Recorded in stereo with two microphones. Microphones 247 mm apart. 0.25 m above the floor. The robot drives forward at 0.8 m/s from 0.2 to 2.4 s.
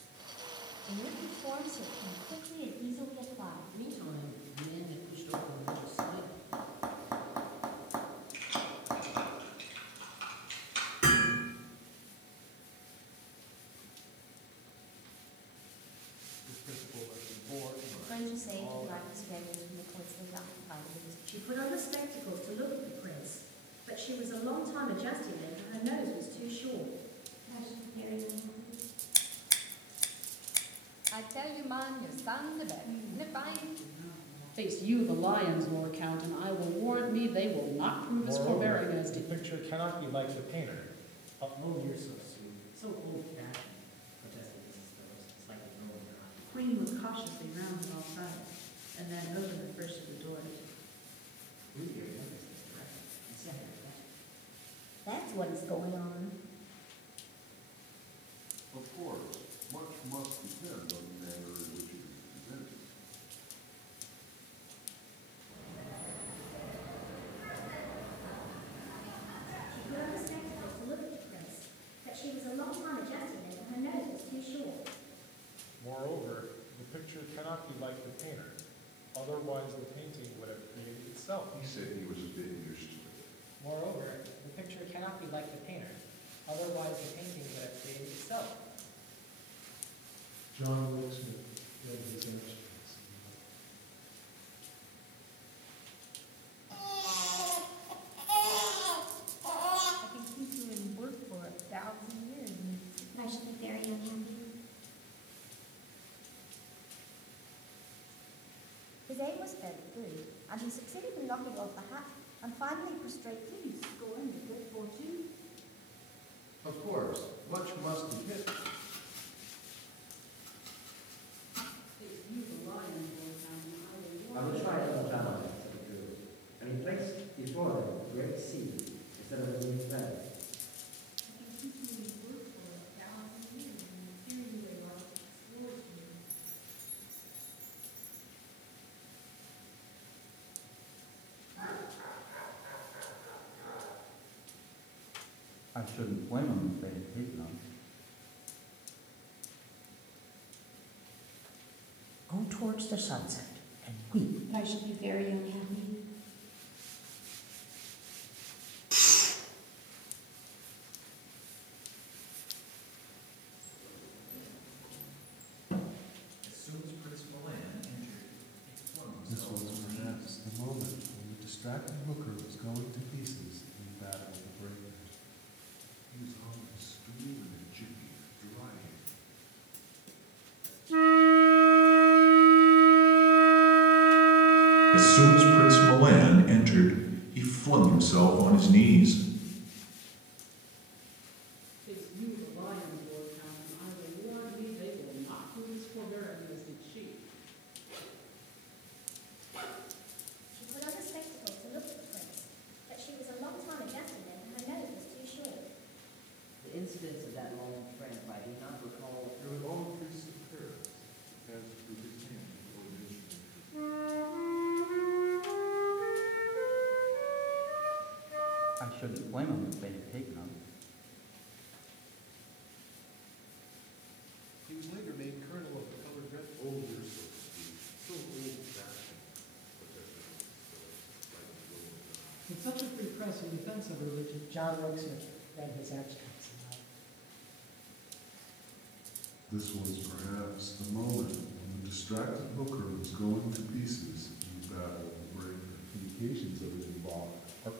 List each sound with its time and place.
0.9 s a woman speaking: 20° right (ahead or behind), 1.1 m; by 3.7 s 15° right (ahead or behind), 1.2 m
3.7 s a woman speaking: 65° right (ahead or behind), 3 m
5.3 s tapping: 15° right (ahead or behind), 1.5 m
8.3 s keys jangling: 55° right (ahead or behind), 3.5 m
11.0 s hammering: 75° right (ahead or behind), 5.5 m
16.5 s a man speaking: 5° right (ahead or behind), 1.4 m
18.0 s a woman speaking: 10° left (ahead or behind), 1.8 m
21.3 s a man speaking: 70° right (ahead or behind), 3.5 m
27.5 s a woman speaking: 55° right (ahead or behind), 3 m
29.1 s scissors: 15° left (ahead or behind), 0.5 m
31.1 s a woman speaking: 15° right (ahead or behind), 1.0 m
32.7 s a woman speaking: 35° left (ahead or behind), 3 m
34.6 s a woman speaking: 35° right (ahead or behind), 1.3 m
38.2 s a man speaking: 20° right (ahead or behind), 1.4 m
41.6 s a man speaking: 55° right (ahead or behind), 2.5 m
46.4 s a woman speaking: 50° right (ahead or behind), 3.5 m
51.7 s a man speaking: 20° right (ahead or behind), 3 m
55.1 s a woman speaking: 20° left (ahead or behind), 0.9 m
58.7 s a man speaking: 20° right (ahead or behind), 1.8 m
65.5 s laughter: 10° left (ahead or behind), 4.5 m
69.7 s a man speaking: 50° left (ahead or behind), 2 m
75.8 s a man speaking: 20° left (ahead or behind), 1.1 m
81.5 s a man speaking: 5° right (ahead or behind), 3 m
83.6 s a man speaking: 35° left (ahead or behind), 1.4 m
90.5 s a man speaking: 60° right (ahead or behind), 3 m
96.7 s a baby crying: 25° left (ahead or behind), 1.4 m
100.0 s a woman speaking: 5° left (ahead or behind), 1.1 m
103.1 s a woman speaking: 55° left (ahead or behind), 1.7 m
109.1 s a woman speaking: 15° right (ahead or behind), 1.1 m
113.5 s a woman speaking: 15° left (ahead or behind), 2 m
116.6 s a man speaking: 55° right (ahead or behind), 2.5 m
118.5 s chopping: 25° left (ahead or behind), 2.5 m
122.0 s a woman speaking: 20° left (ahead or behind), 3 m
124.3 s a man speaking: 50° left (ahead or behind), 3.5 m
131.3 s a woman speaking: 60° right (ahead or behind), 5 m
136.3 s keys jangling: 40° right (ahead or behind), 2.5 m
141.5 s laughter: 70° right (ahead or behind), 5 m
145.8 s a man speaking: 15° left (ahead or behind), 1.1 m
152.3 s a woman speaking: 10° right (ahead or behind), 0.9 m
154.5 s a woman speaking: 30° right (ahead or behind), 1.9 m
158.9 s breathing: 35° right (ahead or behind), 0.7 m
163.6 s a sliding door: 35° left (ahead or behind), 0.6 m
166.4 s a man speaking: 75° right (ahead or behind), 5.5 m
169.3 s a man speaking: 20° left (ahead or behind), 1.5 m
176.1 s a man speaking: 50° left (ahead or behind), 2.5 m
179.1 s a snare drum: 45° right (ahead or behind), 0.8 m
180.9 s a flute: 40° right (ahead or behind), 0.5 m
184.9 s a man speaking: 55° left (ahead or behind), 2 m
191.9 s a woman speaking: 65° right (ahead or behind), 4.5 m
197.9 s a zipper: 25° left (ahead or behind), 3 m
200.5 s a man speaking: 25° left (ahead or behind), 1.8 m
206.6 s a man speaking: 10° left (ahead or behind), 2.5 m
209.4 s a man speaking: 5° left (ahead or behind), 3.5 m
213.7 s a flute: 50° left (ahead or behind), 1.8 m
218.8 s a man speaking: 5° right (ahead or behind), 1.3 m
224.7 s a man speaking: 40° left (ahead or behind), 1.2 m
226.6 s a man speaking: 20° left (ahead or behind), 3 m
232.5 s a man speaking: 40° right (ahead or behind), 2.5 m
234.5 s a man speaking: 10° left (ahead or behind), 1.2 m
239.5 s a man speaking: 15° left (ahead or behind), 3.5 m
245.9 s a man speaking: 20° right (ahead or behind), 1.1 m